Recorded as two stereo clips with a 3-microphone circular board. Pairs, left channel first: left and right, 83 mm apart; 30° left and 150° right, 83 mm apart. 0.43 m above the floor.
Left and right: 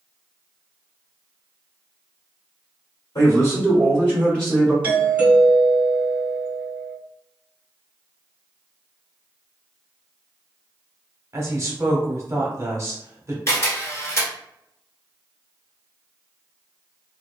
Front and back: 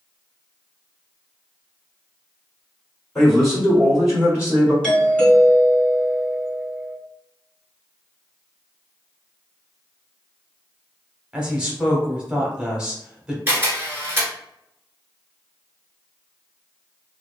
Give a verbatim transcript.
I have listened to all that you have to say about... As he spoke or thought thus, the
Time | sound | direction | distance
3.1 | a man speaking | 110° left | 1.8 m
4.8 | a doorbell | 40° right | 1.4 m
11.3 | a woman speaking | 75° right | 0.8 m
13.5 | a camera shutter | 145° left | 1.1 m